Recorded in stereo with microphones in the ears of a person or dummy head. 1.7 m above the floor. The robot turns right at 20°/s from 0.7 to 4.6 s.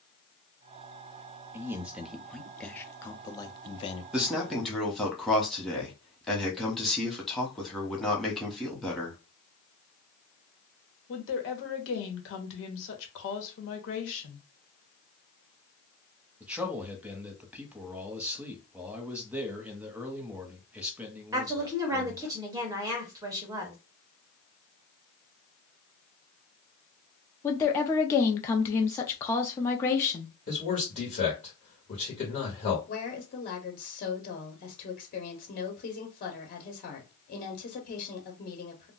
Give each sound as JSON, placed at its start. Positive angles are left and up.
{"t": 1.5, "sound": "a man speaking", "azimuth_deg": -15, "distance_m": 0.6}
{"t": 4.1, "sound": "a man speaking", "side_deg": -5, "distance_m": 0.9}
{"t": 11.1, "sound": "a woman speaking", "side_deg": 70, "distance_m": 1.0}
{"t": 16.4, "sound": "a man speaking", "side_deg": -10, "distance_m": 0.8}
{"t": 21.3, "sound": "a woman speaking", "side_deg": -15, "distance_m": 0.7}
{"t": 27.4, "sound": "a woman speaking", "side_deg": 20, "distance_m": 0.5}
{"t": 30.5, "sound": "a man speaking", "side_deg": 40, "distance_m": 1.2}
{"t": 32.9, "sound": "a woman speaking", "side_deg": 50, "distance_m": 0.9}